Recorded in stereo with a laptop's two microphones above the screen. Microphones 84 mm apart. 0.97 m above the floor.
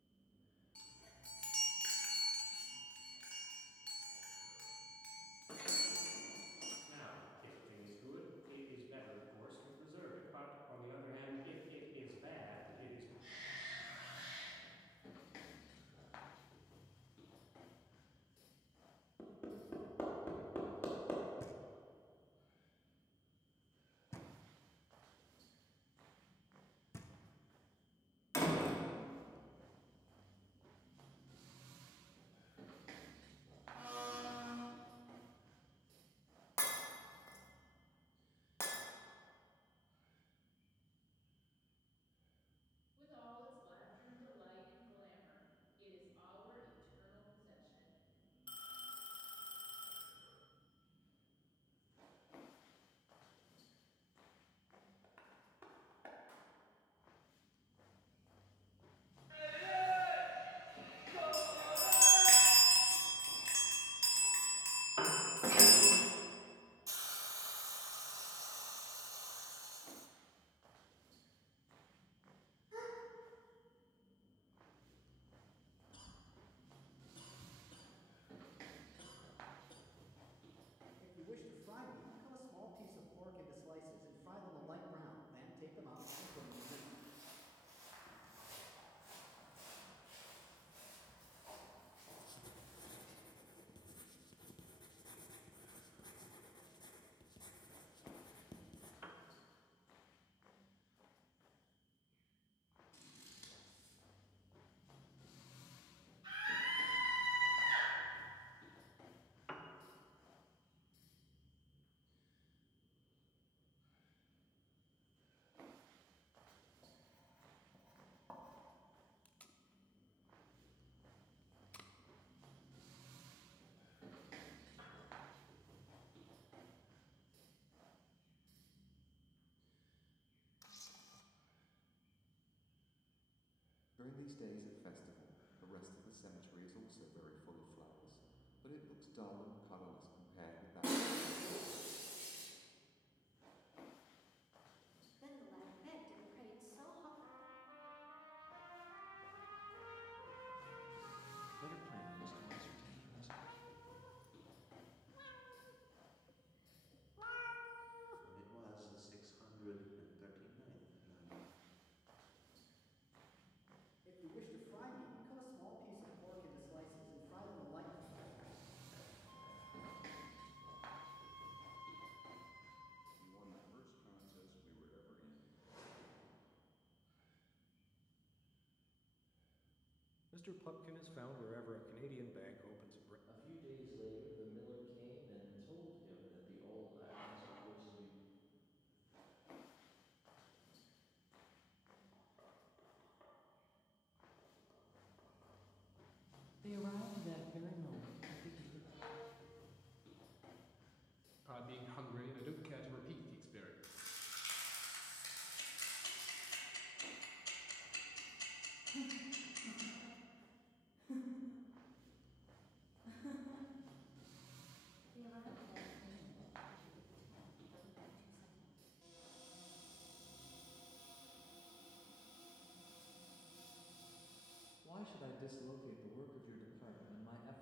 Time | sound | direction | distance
0.8 | a chime | 15° left (ahead or behind) | 0.9 m
6.9 | a man speaking | 80° right | 1.7 m
13.2 | a shout | 10° right (ahead or behind) | 2.5 m
19.2 | hammering | 25° left (ahead or behind) | 1.0 m
21.4 | knocking | 30° left (ahead or behind) | 0.5 m
28.3 | a door slam | 35° left (ahead or behind) | 1.4 m
33.8 | a blender | 20° right (ahead or behind) | 0.5 m
36.6 | breaking glass | 30° left (ahead or behind) | 0.7 m
43.0 | a woman speaking | 65° right (ahead or behind) | 3.5 m
48.5 | a phone ringing | 75° left (ahead or behind) | 0.6 m
54.7 | tapping | 25° right (ahead or behind) | 1.6 m
56.3 | a pop | 25° right (ahead or behind) | 1.3 m
59.3 | singing | 40° right (ahead or behind) | 1.0 m
61.3 | a chime | 35° right (ahead or behind) | 1.2 m
65.0 | a piano | 55° right (ahead or behind) | 0.8 m
66.9 | a hiss | 40° right (ahead or behind) | 0.5 m
72.7 | a gasp | 65° right (ahead or behind) | 1.8 m
75.9 | a cough | 75° left (ahead or behind) | 1.0 m
81.0 | a man speaking | 30° right (ahead or behind) | 1.1 m
86.0 | footsteps | 40° right (ahead or behind) | 1.1 m
92.1 | writing | 55° left (ahead or behind) | 0.6 m
99.0 | a piano | 30° right (ahead or behind) | 0.7 m
102.9 | scissors | 30° left (ahead or behind) | 1.1 m
106.2 | a scream | 70° right (ahead or behind) | 2.5 m
109.5 | a piano | 5° left (ahead or behind) | 0.7 m
116.5 | writing | 15° right (ahead or behind) | 0.9 m
119.2 | tape being pulled | 15° left (ahead or behind) | 0.5 m
124.8 | a piano | 55° right (ahead or behind) | 1.7 m
130.6 | a camera shutter | 40° left (ahead or behind) | 0.6 m
134.0 | a man speaking | 65° left (ahead or behind) | 0.9 m
140.8 | breaking glass | 25° right (ahead or behind) | 3 m
145.2 | a woman speaking | 5° right (ahead or behind) | 2.5 m
147.2 | a trumpet | 60° right (ahead or behind) | 1.2 m
151.5 | a man speaking | 15° left (ahead or behind) | 0.6 m
153.4 | a cat meowing | 55° left (ahead or behind) | 0.5 m
158.2 | a man speaking | 5° right (ahead or behind) | 1.7 m
164.1 | a man speaking | 25° left (ahead or behind) | 2.5 m
167.9 | writing | 10° right (ahead or behind) | 2 m
169.3 | a flute | 10° right (ahead or behind) | 3.5 m
173.2 | a man speaking | 40° left (ahead or behind) | 1.2 m
175.5 | a whoosh | 45° left (ahead or behind) | 0.9 m
180.3 | a man speaking | 15° left (ahead or behind) | 0.7 m
183.3 | a man speaking | 25° right (ahead or behind) | 1.0 m
187.1 | a squeak | 20° left (ahead or behind) | 1.0 m
192.1 | knocking | 5° left (ahead or behind) | 1.8 m
196.6 | a woman speaking | 15° left (ahead or behind) | 0.7 m
198.9 | a violin | 80° left | 1.1 m
201.4 | a man speaking | 10° right (ahead or behind) | 0.6 m
203.8 | a crack | 40° left (ahead or behind) | 2.5 m
205.6 | ticking | 50° left (ahead or behind) | 1.3 m
208.9 | laughter | 35° left (ahead or behind) | 1.8 m
215.1 | a woman speaking | 25° right (ahead or behind) | 1.4 m
219.0 | a cupboard door | 10° left (ahead or behind) | 1.6 m
224.8 | a man speaking | 65° left (ahead or behind) | 0.8 m